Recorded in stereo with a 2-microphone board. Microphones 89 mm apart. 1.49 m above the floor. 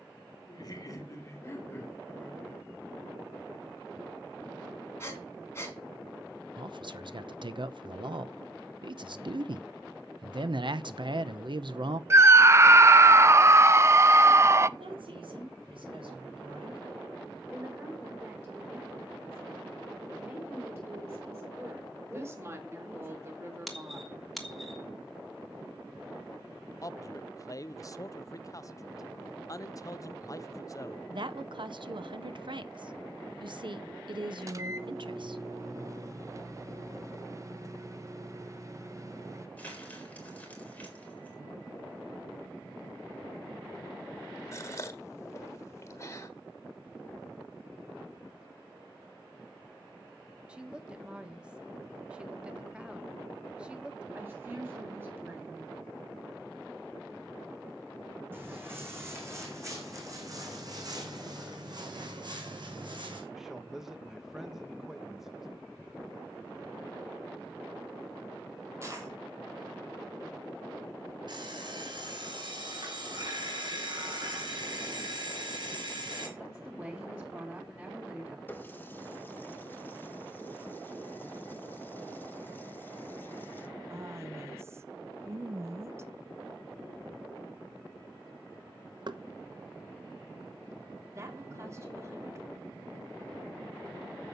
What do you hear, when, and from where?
0.5 s laughter: 50° left (ahead or behind), 1.7 m; by 2.6 s 10° left (ahead or behind), 1.8 m
5.0 s breathing: 30° left (ahead or behind), 2.5 m
6.6 s a man speaking: 60° right (ahead or behind), 0.9 m
12.1 s a scream: 30° right (ahead or behind), 0.6 m
14.8 s a woman speaking: 80° right, 5 m
17.5 s a woman speaking: 20° right (ahead or behind), 7.5 m
22.1 s a woman speaking: 30° right (ahead or behind), 2 m
23.7 s a squeak: centre (ahead or behind), 2 m
26.8 s a man speaking: 40° left (ahead or behind), 0.6 m
31.1 s a woman speaking: 60° right (ahead or behind), 0.9 m
34.4 s a microwave: 35° right (ahead or behind), 1.0 m
39.6 s crumpling: 20° left (ahead or behind), 4 m
44.5 s a gasp: 35° left (ahead or behind), 1.3 m
50.5 s a woman speaking: 10° right (ahead or behind), 1.5 m
54.1 s a woman speaking: 20° right (ahead or behind), 7 m
58.3 s footsteps: 25° right (ahead or behind), 3.5 m; by 63.2 s 60° right (ahead or behind), 4 m
63.3 s a man speaking: 5° right (ahead or behind), 1.2 m
68.8 s a dropped coin: 30° right (ahead or behind), 4.5 m
71.3 s an alarm clock: 55° right (ahead or behind), 5.5 m
76.4 s a woman speaking: 20° right (ahead or behind), 4 m
78.5 s a running tap: 25° left (ahead or behind), 1.1 m
83.9 s a woman speaking: 30° right (ahead or behind), 0.7 m
89.1 s knocking: 55° right (ahead or behind), 0.8 m
91.1 s a woman speaking: 35° right (ahead or behind), 3 m